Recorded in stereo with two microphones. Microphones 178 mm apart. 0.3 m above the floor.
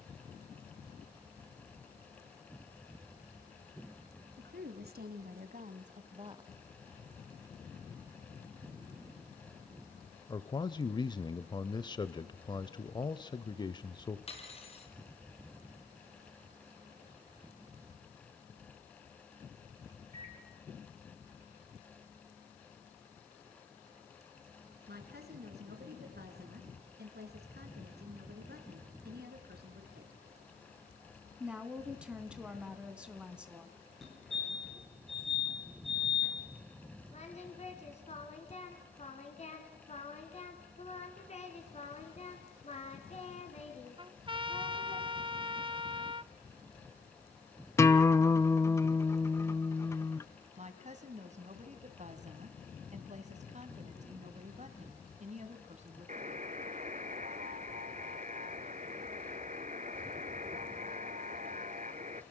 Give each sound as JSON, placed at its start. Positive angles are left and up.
{"t": 4.4, "sound": "a woman speaking", "side_deg": -70, "distance_m": 2.5}
{"t": 10.3, "sound": "a man speaking", "side_deg": 25, "distance_m": 0.9}
{"t": 14.3, "sound": "cutlery clinking", "side_deg": 35, "distance_m": 5.0}
{"t": 20.1, "sound": "a microwave", "side_deg": -40, "distance_m": 6.0}
{"t": 24.9, "sound": "a woman speaking", "side_deg": -65, "distance_m": 4.5}
{"t": 31.4, "sound": "a woman speaking", "side_deg": -5, "distance_m": 2.5}
{"t": 34.0, "sound": "a fire alarm", "side_deg": 0, "distance_m": 8.5}
{"t": 37.1, "sound": "singing", "side_deg": 40, "distance_m": 4.0}
{"t": 44.0, "sound": "a trumpet", "side_deg": -30, "distance_m": 0.7}
{"t": 47.8, "sound": "a guitar", "side_deg": 15, "distance_m": 0.8}
{"t": 50.6, "sound": "a woman speaking", "side_deg": -40, "distance_m": 2.5}
{"t": 56.1, "sound": "a buzzer", "side_deg": -45, "distance_m": 1.1}